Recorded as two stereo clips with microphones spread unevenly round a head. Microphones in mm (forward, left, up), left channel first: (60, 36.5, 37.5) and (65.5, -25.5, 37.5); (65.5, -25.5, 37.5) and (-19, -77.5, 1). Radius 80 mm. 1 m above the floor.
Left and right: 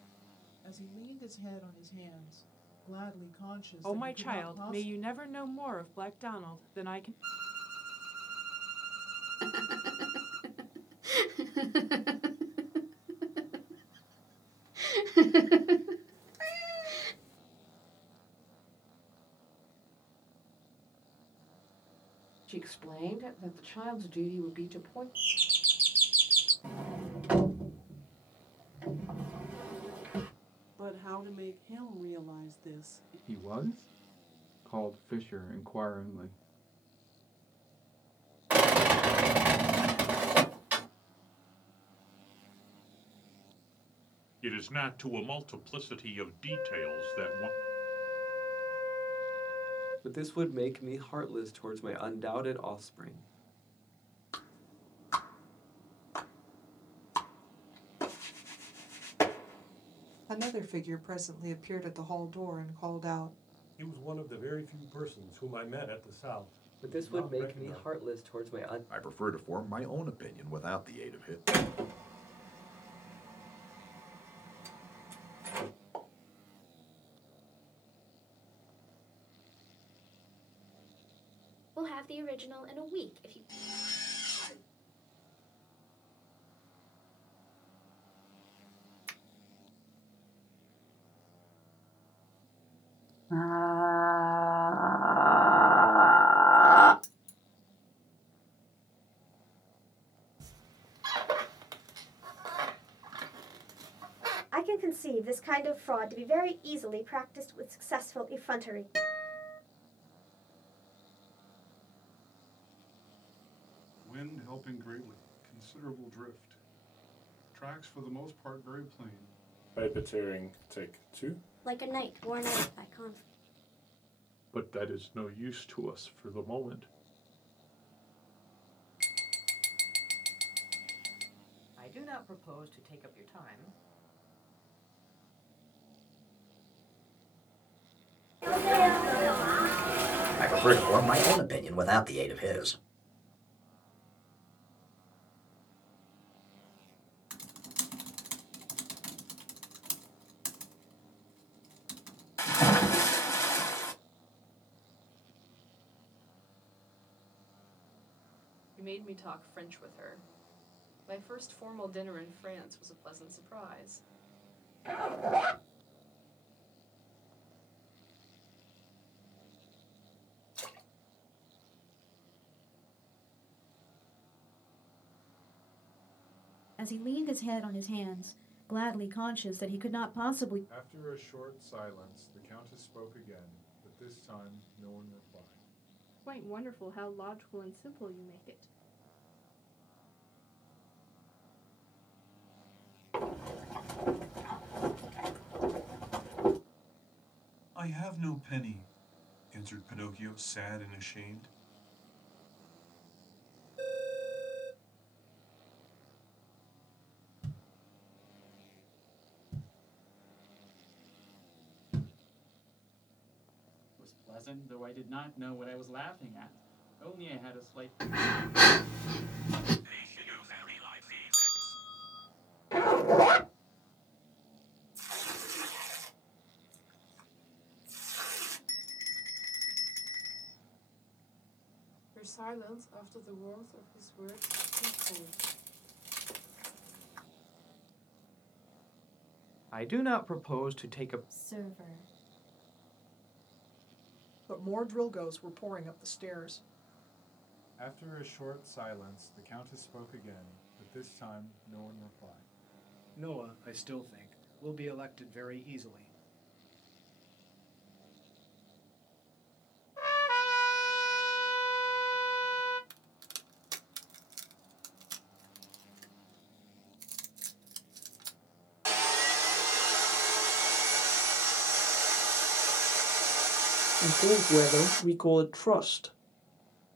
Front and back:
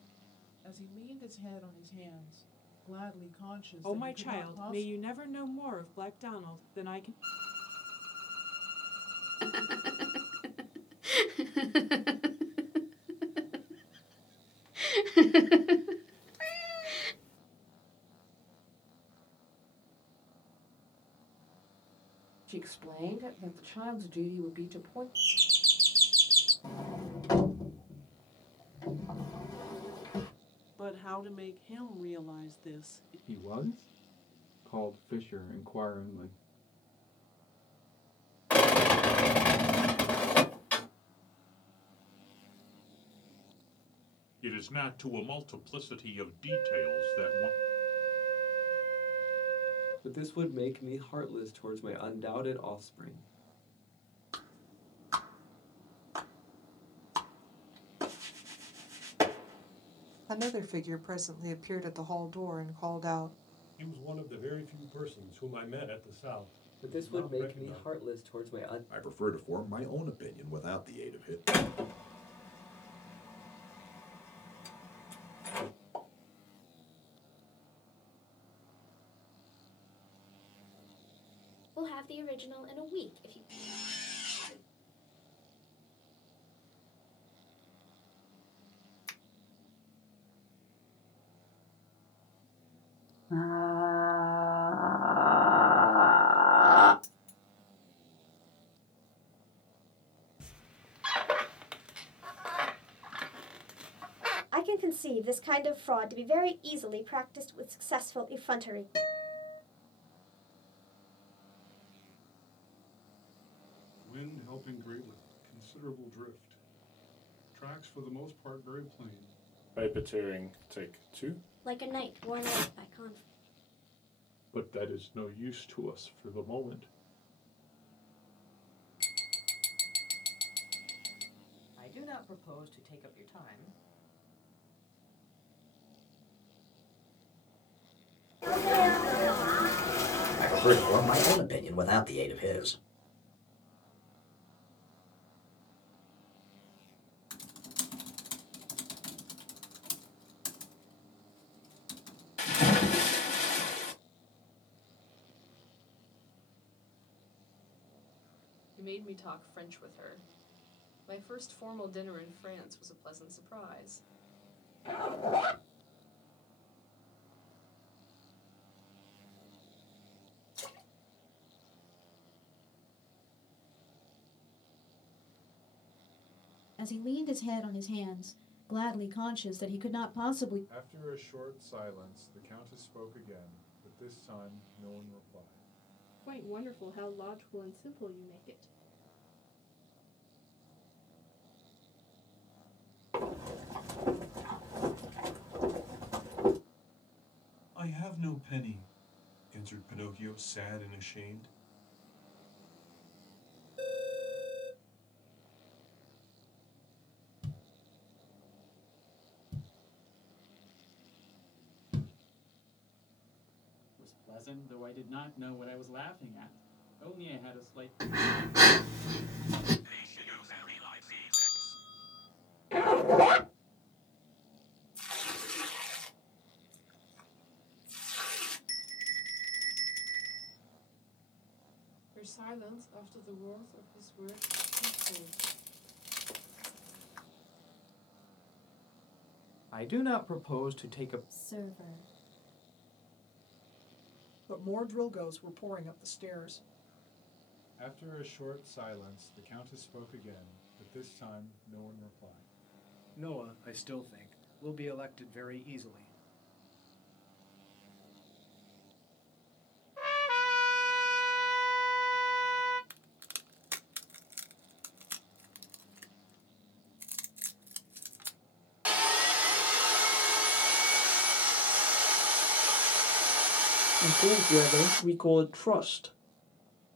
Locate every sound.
0.6 s a woman speaking: 115° left, 0.9 m
3.8 s a woman speaking: 30° left, 0.5 m
7.2 s a violin: 70° right, 1.1 m
9.4 s laughter: 70° right, 0.8 m
16.1 s a cat meowing: 40° right, 0.9 m
22.5 s a woman speaking: 170° left, 0.9 m
25.1 s a doorbell: 135° right, 0.8 m
26.6 s a sliding door: 30° right, 1.0 m
30.8 s a woman speaking: 70° right, 0.8 m
33.3 s a man speaking: 15° left, 0.5 m
38.5 s a rattle: 25° right, 1.1 m
44.4 s a man speaking: 50° left, 0.7 m
46.5 s a flute: 140° right, 0.7 m
50.0 s a man speaking: 5° left, 0.9 m
54.3 s a clap: 150° left, 0.6 m
60.3 s a woman speaking: 105° right, 0.7 m
63.8 s a man speaking: 60° left, 1.4 m
66.8 s a man speaking: 10° right, 1.3 m
68.9 s a man speaking: 25° left, 0.7 m
71.5 s a door slam: 35° right, 0.9 m
75.9 s a pop: 25° left, 1.0 m
81.8 s a woman speaking: 10° right, 1.3 m
83.5 s a zipper: 80° left, 1.0 m
89.1 s a finger snap: 25° right, 1.2 m
93.3 s frying: 100° left, 0.7 m
97.0 s keys jangling: 80° left, 1.0 m
100.4 s a squeak: 65° right, 0.5 m
104.5 s a woman speaking: 145° right, 0.5 m
109.0 s a guitar: 5° left, 0.9 m
114.0 s a man speaking: 15° left, 1.4 m
119.8 s tearing paper: 145° left, 0.6 m
121.7 s a woman speaking: 95° left, 0.7 m
124.5 s a man speaking: 5° left, 0.6 m
129.0 s tapping: 10° right, 1.1 m
131.8 s a man speaking: 15° right, 1.4 m
138.4 s a sneeze: 40° right, 0.9 m
140.4 s a man speaking: straight ahead, 1.3 m
147.3 s typing on a keyboard: 15° right, 1.5 m
152.4 s a splash: 55° left, 1.4 m
158.8 s a woman speaking: 20° right, 1.2 m
164.8 s a zipper: 10° right, 1.5 m
170.6 s a splash: 25° left, 1.3 m
176.8 s a woman speaking: 70° left, 0.7 m
180.7 s a man speaking: straight behind, 0.7 m
186.3 s a woman speaking: 35° left, 0.6 m
193.1 s breathing: 175° left, 0.9 m
197.8 s a man speaking: 10° left, 1.4 m
203.8 s a phone ringing: 105° right, 1.0 m
207.4 s a thud: 105° right, 0.8 m
214.0 s a man speaking: 20° left, 1.4 m
218.0 s breathing: 140° left, 0.6 m
219.8 s whispering: 40° right, 0.5 m
221.3 s a bell: 5° left, 0.6 m
222.7 s a zipper: 75° left, 0.8 m
224.9 s tearing paper: 60° right, 0.7 m
228.7 s a bell: 60° left, 1.0 m
232.2 s a woman speaking: 55° left, 1.2 m
234.3 s a crack: 35° right, 1.0 m
239.7 s a man speaking: 40° left, 0.6 m
241.3 s a woman speaking: 15° right, 1.5 m
244.5 s a woman speaking: 20° left, 0.9 m
247.8 s a man speaking: 55° left, 1.5 m
253.2 s a man speaking: 75° right, 0.7 m
260.0 s a trumpet: 130° left, 0.8 m
262.9 s a crack: 75° right, 0.5 m
268.9 s sawing: 110° right, 0.8 m
274.0 s a woman speaking: 100° left, 0.6 m